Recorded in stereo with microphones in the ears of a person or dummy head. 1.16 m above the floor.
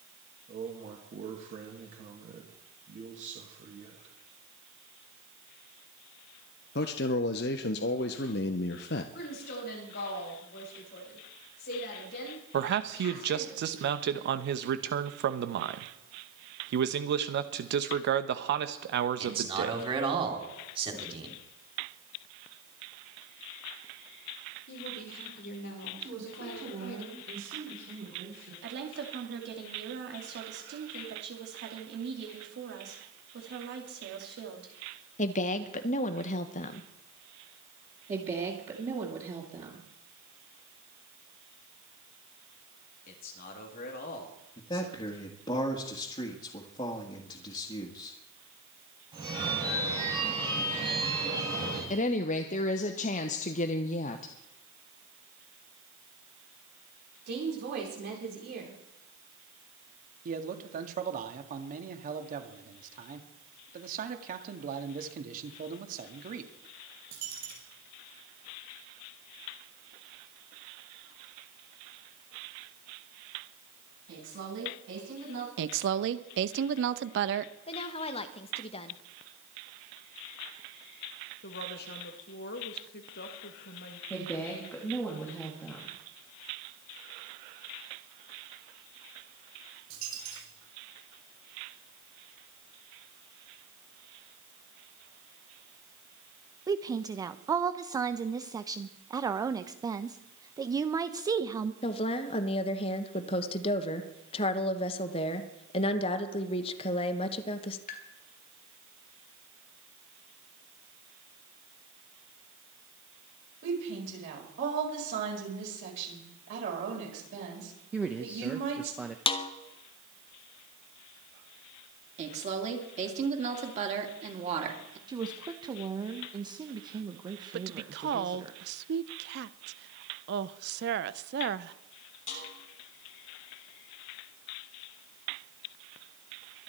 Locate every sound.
0.5 s a man speaking: 35° right (ahead or behind), 1.9 m
6.8 s a man speaking: 55° left (ahead or behind), 0.7 m
9.1 s a woman speaking: 50° left (ahead or behind), 6 m
12.5 s a man speaking: 60° right (ahead or behind), 1.0 m
19.2 s a man speaking: 25° right (ahead or behind), 3 m
24.7 s a woman speaking: 55° left (ahead or behind), 4 m
26.0 s a woman speaking: 65° right (ahead or behind), 8.5 m
28.6 s a woman speaking: 60° right (ahead or behind), 2.5 m
35.2 s a woman speaking: 35° left (ahead or behind), 1.0 m
38.1 s a woman speaking: 25° right (ahead or behind), 2.5 m
43.1 s a man speaking: 45° left (ahead or behind), 2.5 m
44.6 s a man speaking: 35° left (ahead or behind), 1.6 m
49.1 s a phone ringing: 35° right (ahead or behind), 5.5 m
51.9 s a woman speaking: 40° left (ahead or behind), 0.7 m
57.3 s a woman speaking: 55° right (ahead or behind), 4 m
60.2 s a man speaking: 40° right (ahead or behind), 1.7 m
67.1 s a dropped coin: 70° right (ahead or behind), 3.5 m
74.1 s a woman speaking: 75° right (ahead or behind), 9.5 m
75.6 s a woman speaking: 65° right (ahead or behind), 0.8 m
77.7 s a woman speaking: 30° left (ahead or behind), 1.1 m
81.4 s a woman speaking: 50° left (ahead or behind), 1.8 m
84.1 s a woman speaking: 5° left (ahead or behind), 2.5 m
89.9 s a dropped coin: 60° right (ahead or behind), 8 m
96.7 s a woman speaking: 20° right (ahead or behind), 0.8 m
101.8 s a woman speaking: 35° left (ahead or behind), 1.2 m
107.9 s tapping: 55° left (ahead or behind), 2.5 m
113.6 s a woman speaking: 60° right (ahead or behind), 5.5 m
117.9 s a man speaking: centre (ahead or behind), 0.9 m
119.3 s a snare drum: 25° left (ahead or behind), 0.7 m
122.2 s a woman speaking: 30° right (ahead or behind), 2.5 m
125.1 s a woman speaking: 25° right (ahead or behind), 1.1 m
127.5 s a woman speaking: 45° right (ahead or behind), 0.5 m
132.3 s a snare drum: 35° left (ahead or behind), 7.5 m